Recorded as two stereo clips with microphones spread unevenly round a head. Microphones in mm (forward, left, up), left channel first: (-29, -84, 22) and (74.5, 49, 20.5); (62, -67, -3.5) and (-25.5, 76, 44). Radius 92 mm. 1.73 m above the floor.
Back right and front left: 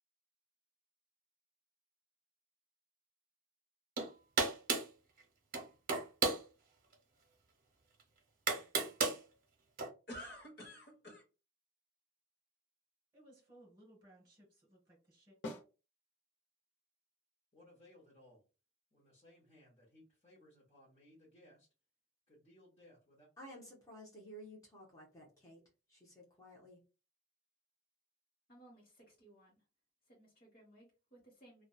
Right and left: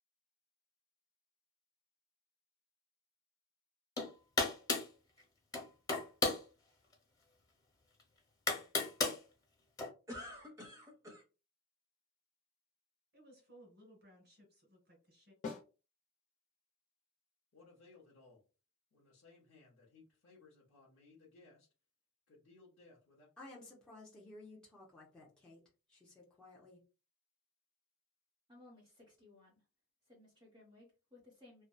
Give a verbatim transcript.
Full of little brown chips that looked like the shit. What availed it all, when the same hand that heaped favors upon me, the guest, could deal death without... I am surprised to hear you talk like that, Kate, she said quietly. I'm only sixty-one, said Mister Grimwig, with the same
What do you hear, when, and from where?
4.0 s hammering: 20° left, 0.7 m
10.1 s a cough: 170° right, 0.9 m
13.1 s a woman speaking: 120° left, 1.4 m
15.4 s a snare drum: 115° right, 0.6 m
17.5 s a man speaking: 85° right, 0.9 m
23.4 s a woman speaking: 175° right, 0.6 m
28.5 s a woman speaking: 170° right, 1.0 m